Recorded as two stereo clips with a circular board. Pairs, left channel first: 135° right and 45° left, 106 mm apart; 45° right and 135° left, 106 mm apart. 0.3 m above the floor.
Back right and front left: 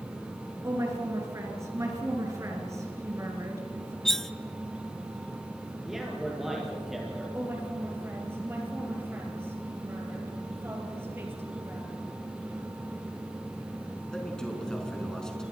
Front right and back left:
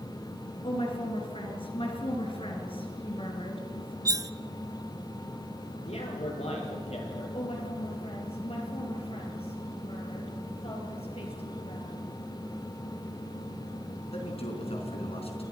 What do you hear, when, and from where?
0.6 s a woman speaking: 15° right, 4.5 m
4.0 s cutlery clinking: 140° left, 0.5 m
5.8 s a man speaking: 40° right, 6.5 m
7.3 s a woman speaking: 25° right, 6 m
14.1 s a man speaking: 50° right, 4 m